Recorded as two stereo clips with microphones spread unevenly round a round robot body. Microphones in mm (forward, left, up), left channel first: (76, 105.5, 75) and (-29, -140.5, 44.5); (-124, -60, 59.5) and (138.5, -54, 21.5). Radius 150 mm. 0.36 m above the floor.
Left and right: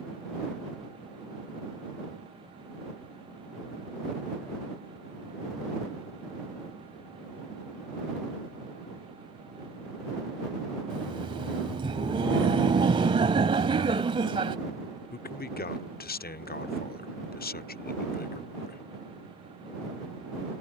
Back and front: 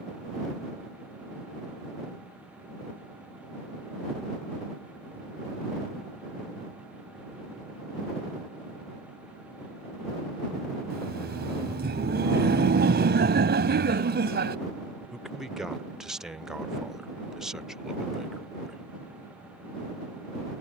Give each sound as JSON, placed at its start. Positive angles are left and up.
{"t": 10.9, "sound": "laughter", "azimuth_deg": -45}
{"t": 15.1, "sound": "a man speaking", "azimuth_deg": 70}